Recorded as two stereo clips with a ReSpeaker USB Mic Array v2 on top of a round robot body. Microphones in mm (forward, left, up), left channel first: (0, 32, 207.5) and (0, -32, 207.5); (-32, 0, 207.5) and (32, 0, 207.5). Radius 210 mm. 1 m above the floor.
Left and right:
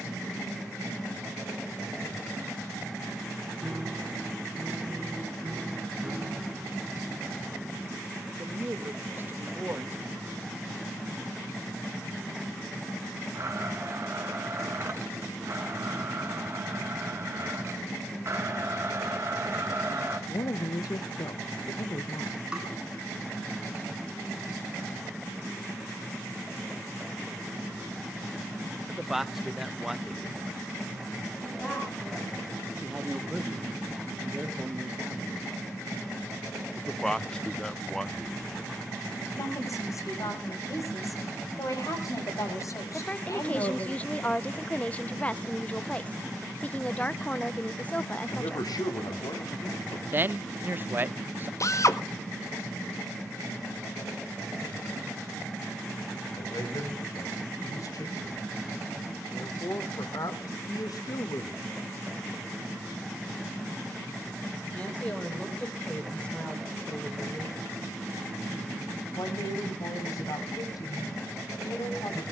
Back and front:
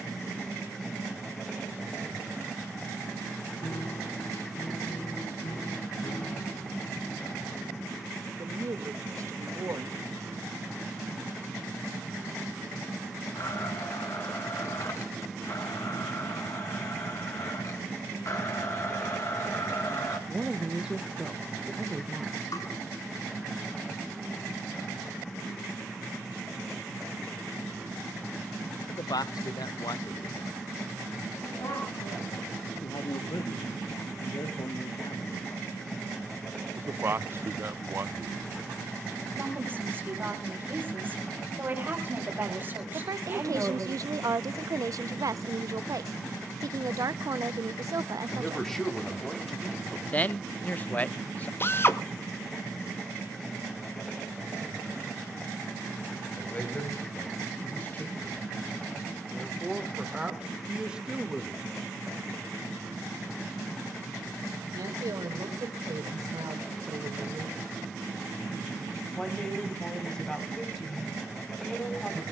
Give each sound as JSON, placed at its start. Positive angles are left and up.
{"t": 3.6, "sound": "a piano", "azimuth_deg": -175, "distance_m": 8.0}
{"t": 8.3, "sound": "a woman speaking", "azimuth_deg": -35, "distance_m": 2.0}
{"t": 13.3, "sound": "a blender", "azimuth_deg": -140, "distance_m": 2.5}
{"t": 20.3, "sound": "a woman speaking", "azimuth_deg": 75, "distance_m": 0.7}
{"t": 22.5, "sound": "tapping", "azimuth_deg": -165, "distance_m": 7.0}
{"t": 28.9, "sound": "a man speaking", "azimuth_deg": -175, "distance_m": 0.7}
{"t": 31.4, "sound": "a woman speaking", "azimuth_deg": 160, "distance_m": 8.5}
{"t": 32.8, "sound": "a man speaking", "azimuth_deg": -165, "distance_m": 1.6}
{"t": 36.8, "sound": "a man speaking", "azimuth_deg": 15, "distance_m": 0.8}
{"t": 39.4, "sound": "a woman speaking", "azimuth_deg": 60, "distance_m": 6.0}
{"t": 42.9, "sound": "a woman speaking", "azimuth_deg": 20, "distance_m": 0.8}
{"t": 48.3, "sound": "a man speaking", "azimuth_deg": 95, "distance_m": 2.5}
{"t": 50.1, "sound": "a man speaking", "azimuth_deg": -130, "distance_m": 0.9}
{"t": 51.6, "sound": "a drill", "azimuth_deg": 125, "distance_m": 1.2}
{"t": 56.4, "sound": "a man speaking", "azimuth_deg": 115, "distance_m": 4.5}
{"t": 59.3, "sound": "a man speaking", "azimuth_deg": 75, "distance_m": 2.0}
{"t": 64.7, "sound": "a woman speaking", "azimuth_deg": 20, "distance_m": 4.0}
{"t": 69.1, "sound": "a woman speaking", "azimuth_deg": 100, "distance_m": 4.5}